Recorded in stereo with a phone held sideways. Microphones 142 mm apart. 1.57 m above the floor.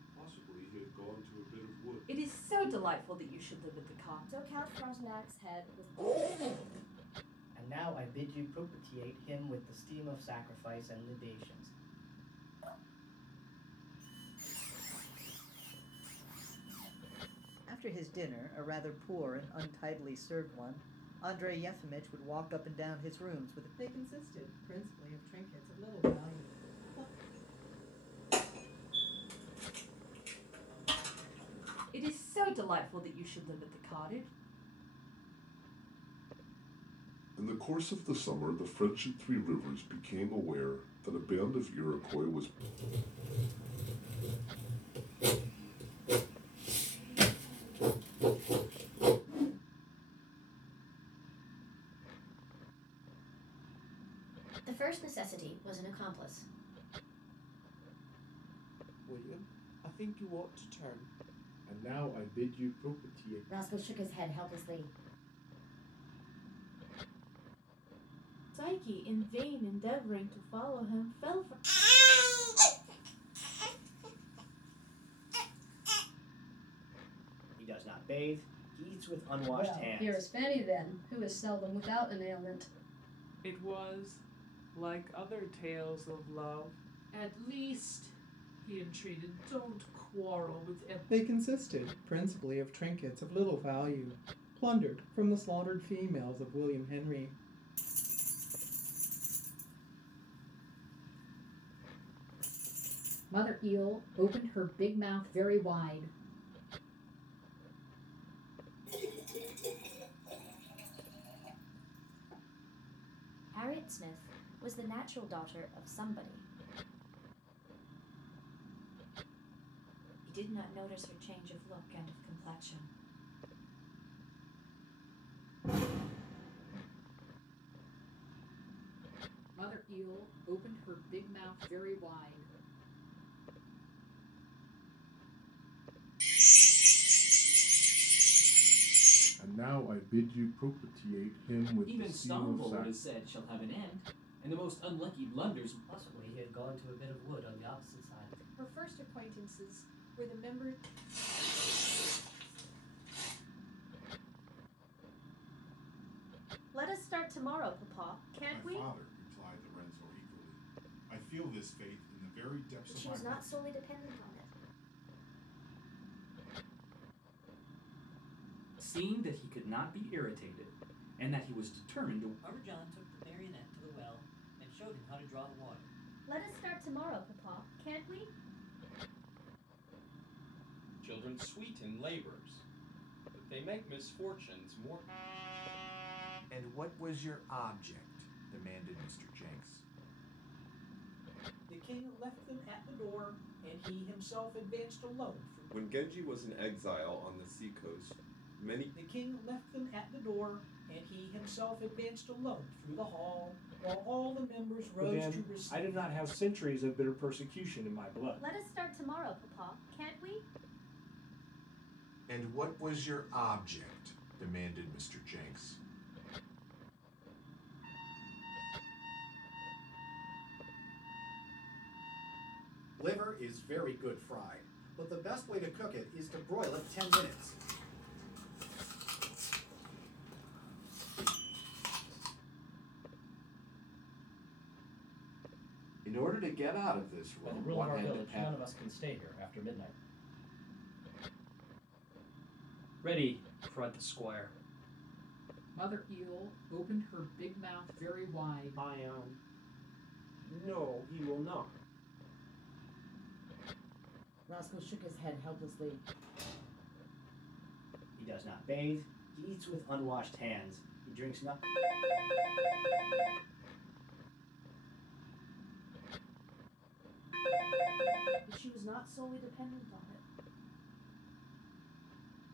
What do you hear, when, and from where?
0.1 s a man speaking: 55° right (ahead or behind), 1.7 m
2.1 s a woman speaking: 60° right (ahead or behind), 1.1 m
4.3 s a woman speaking: 35° right (ahead or behind), 0.6 m
6.0 s a zipper: centre (ahead or behind), 1.2 m
7.5 s a man speaking: 60° right (ahead or behind), 2 m
12.6 s dripping: 50° right (ahead or behind), 0.9 m
14.0 s a squeak: 65° right (ahead or behind), 2.5 m
17.7 s a man speaking: 20° right (ahead or behind), 0.5 m
23.8 s a woman speaking: 70° right (ahead or behind), 2 m
26.0 s a crack: 50° right (ahead or behind), 1.2 m
31.9 s a woman speaking: 70° right (ahead or behind), 0.8 m
37.4 s a man speaking: 50° right (ahead or behind), 1.0 m
42.6 s writing: 60° right (ahead or behind), 0.7 m
49.3 s a whoosh: 10° left (ahead or behind), 1.1 m
54.7 s a woman speaking: 85° right, 1.1 m
59.1 s a woman speaking: 50° left (ahead or behind), 0.6 m
61.7 s a man speaking: 65° right (ahead or behind), 1.2 m
63.5 s a woman speaking: 70° right (ahead or behind), 1.4 m
68.5 s a woman speaking: 40° left (ahead or behind), 0.6 m
71.6 s a baby crying: 15° right (ahead or behind), 0.8 m
77.6 s a man speaking: 55° right (ahead or behind), 0.9 m
79.5 s a woman speaking: 80° right, 1.4 m
83.4 s a woman speaking: 5° left (ahead or behind), 0.8 m
87.1 s a woman speaking: 65° right (ahead or behind), 2 m
91.1 s a woman speaking: 75° right (ahead or behind), 0.7 m
97.8 s keys jangling: 25° right (ahead or behind), 0.6 m
103.3 s a woman speaking: 70° right (ahead or behind), 0.5 m
108.9 s a splash: 45° right (ahead or behind), 2 m
113.5 s a woman speaking: 25° right (ahead or behind), 0.7 m
120.3 s a woman speaking: 55° right (ahead or behind), 1.4 m
125.6 s an explosion: 20° right (ahead or behind), 1.2 m
129.6 s a woman speaking: 70° right (ahead or behind), 1.1 m
136.2 s a drill: 30° right (ahead or behind), 1.3 m
139.4 s a man speaking: 25° right (ahead or behind), 0.5 m
141.9 s a man speaking: 45° right (ahead or behind), 1.2 m
145.9 s a man speaking: 65° right (ahead or behind), 1.9 m
148.6 s a woman speaking: 40° right (ahead or behind), 1.0 m
150.8 s tearing paper: 15° left (ahead or behind), 1.2 m
156.7 s a woman speaking: 20° right (ahead or behind), 1.0 m
158.5 s a man speaking: 70° right (ahead or behind), 1.9 m
162.9 s a woman speaking: 80° left, 0.8 m
168.8 s a man speaking: 70° right (ahead or behind), 1.1 m
172.4 s a man speaking: 25° right (ahead or behind), 1.8 m
176.3 s a woman speaking: 70° right (ahead or behind), 0.6 m
181.0 s a man speaking: 70° right (ahead or behind), 1.5 m
185.1 s a trumpet: 75° right (ahead or behind), 1.2 m
186.5 s a man speaking: 15° left (ahead or behind), 0.5 m
191.7 s a man speaking: 35° right (ahead or behind), 1.9 m
195.7 s a man speaking: 85° right, 0.8 m
198.9 s a man speaking: 80° right, 1.1 m
205.0 s a man speaking: 20° right (ahead or behind), 1.7 m
208.4 s a woman speaking: 15° right (ahead or behind), 1.1 m
212.3 s a man speaking: 35° right (ahead or behind), 1.8 m
217.8 s a trumpet: 80° right, 0.7 m
223.0 s a man speaking: 55° right (ahead or behind), 1.7 m
226.6 s chewing: 20° left (ahead or behind), 0.6 m
231.3 s a clink: 35° left (ahead or behind), 0.7 m
236.1 s a man speaking: 75° right (ahead or behind), 0.9 m
237.4 s a man speaking: 75° left (ahead or behind), 1.0 m
243.0 s a man speaking: 15° right (ahead or behind), 1.4 m
245.7 s a woman speaking: 70° right (ahead or behind), 1.6 m
248.8 s a man speaking: 45° right (ahead or behind), 1.4 m
254.5 s a woman speaking: 45° right (ahead or behind), 0.5 m
256.1 s a rattle: 60° right (ahead or behind), 2 m
258.2 s a man speaking: 55° right (ahead or behind), 1.4 m
261.6 s a phone ringing: 35° right (ahead or behind), 0.8 m
268.5 s a woman speaking: 55° right (ahead or behind), 0.7 m